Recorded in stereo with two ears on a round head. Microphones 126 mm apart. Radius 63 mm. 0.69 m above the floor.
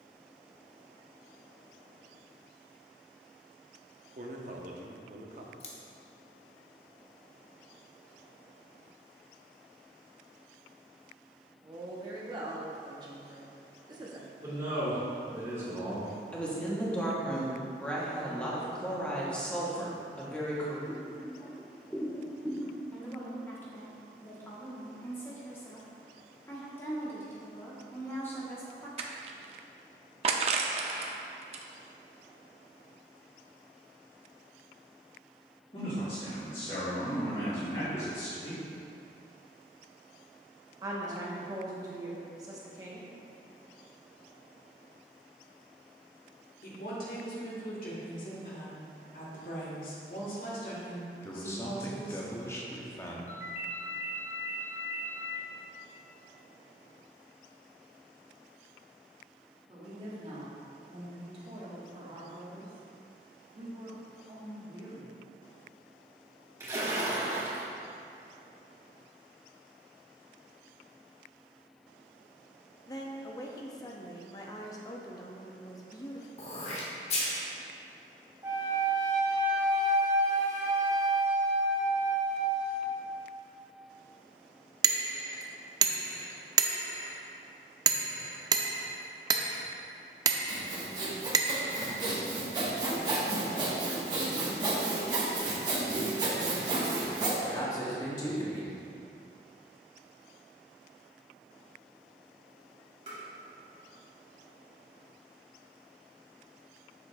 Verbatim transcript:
或者找个人我就看。Oh, very well, unfortunately. This isn't. But no, it is wrong. I was in the dark room where I had a lot of chloride of sulfur, a very crude. One does not stand in the ceremony when a man's neck is at stake. I'm not trying to hold him to you, says the king. Heat one tablespoonful of drippings in the pan, add the brains, one sliced onion. There was something devilishly found. But we live now, when we toil for our hours, we work on weary. Then, awaking suddenly, my eyes opened on one of the most beautiful. Perhaps it has been too dirty.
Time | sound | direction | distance
4.2 | a man speaking | 55° right (ahead or behind) | 0.9 m
5.6 | scissors | 50° left (ahead or behind) | 1.0 m
11.6 | a woman speaking | 30° right (ahead or behind) | 1.0 m
14.4 | a man speaking | 25° right (ahead or behind) | 2 m
16.3 | a woman speaking | 10° left (ahead or behind) | 1.2 m
20.9 | boiling | centre (ahead or behind) | 0.9 m
22.9 | a woman speaking | 15° left (ahead or behind) | 1.5 m
29.0 | crushing | 45° right (ahead or behind) | 0.6 m
35.7 | a man speaking | 40° left (ahead or behind) | 1.8 m
40.8 | a woman speaking | 25° right (ahead or behind) | 1.2 m
46.6 | a woman speaking | 70° left (ahead or behind) | 1.8 m
51.2 | a man speaking | 20° left (ahead or behind) | 0.9 m
53.3 | a ringtone | 50° left (ahead or behind) | 1.3 m
59.7 | a woman speaking | 40° right (ahead or behind) | 1.7 m
66.6 | a splash | 20° right (ahead or behind) | 1.8 m
72.9 | a woman speaking | 25° left (ahead or behind) | 0.6 m
76.4 | throat clearing | 45° left (ahead or behind) | 1.3 m
78.4 | a flute | 25° right (ahead or behind) | 1.8 m
84.8 | hammering | 25° right (ahead or behind) | 0.5 m
90.5 | sawing | 30° right (ahead or behind) | 1.4 m
97.4 | a man speaking | 25° left (ahead or behind) | 1.0 m
103.1 | tapping | 45° right (ahead or behind) | 1.9 m